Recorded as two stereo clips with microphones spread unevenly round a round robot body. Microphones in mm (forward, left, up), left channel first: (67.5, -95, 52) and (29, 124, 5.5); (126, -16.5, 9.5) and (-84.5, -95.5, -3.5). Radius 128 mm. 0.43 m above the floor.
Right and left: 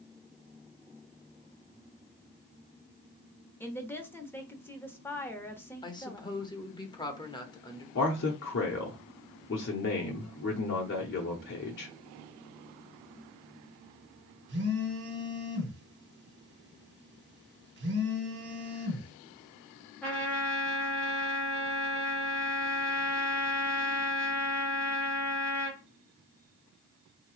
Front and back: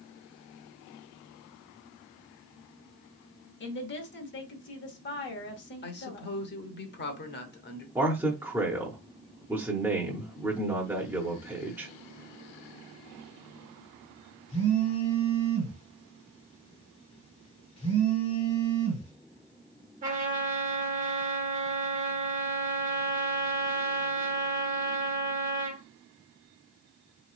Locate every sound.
3.6 s a woman speaking: 10° left, 1.2 m
5.8 s a man speaking: 5° right, 1.1 m
8.0 s a man speaking: 90° right, 0.9 m
14.5 s a phone buzzing: 85° left, 1.8 m
20.0 s a trumpet: straight behind, 1.5 m